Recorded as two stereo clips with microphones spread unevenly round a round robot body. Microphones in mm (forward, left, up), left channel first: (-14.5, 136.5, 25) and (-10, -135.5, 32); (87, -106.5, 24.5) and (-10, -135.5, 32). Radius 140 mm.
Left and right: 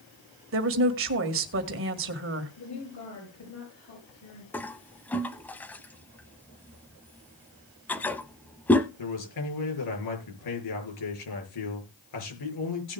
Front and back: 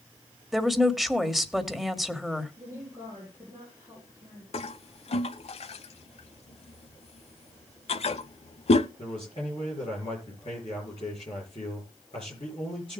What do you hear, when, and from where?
0.5 s a woman speaking: 75° right, 1.8 m
2.6 s a woman speaking: 125° left, 6.5 m
4.5 s a toilet flushing: 5° left, 0.6 m
9.0 s a man speaking: 80° left, 6.5 m